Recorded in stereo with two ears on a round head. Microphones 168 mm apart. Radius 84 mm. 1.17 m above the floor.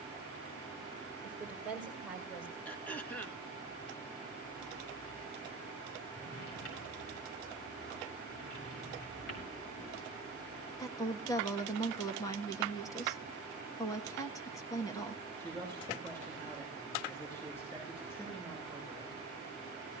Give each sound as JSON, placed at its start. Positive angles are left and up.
{"t": 1.2, "sound": "a woman speaking", "side_deg": -5, "distance_m": 6.5}
{"t": 2.6, "sound": "throat clearing", "side_deg": 10, "distance_m": 1.7}
{"t": 6.1, "sound": "a drawer", "side_deg": 65, "distance_m": 6.0}
{"t": 10.8, "sound": "a woman speaking", "side_deg": 20, "distance_m": 1.3}
{"t": 15.4, "sound": "a man speaking", "side_deg": 15, "distance_m": 6.5}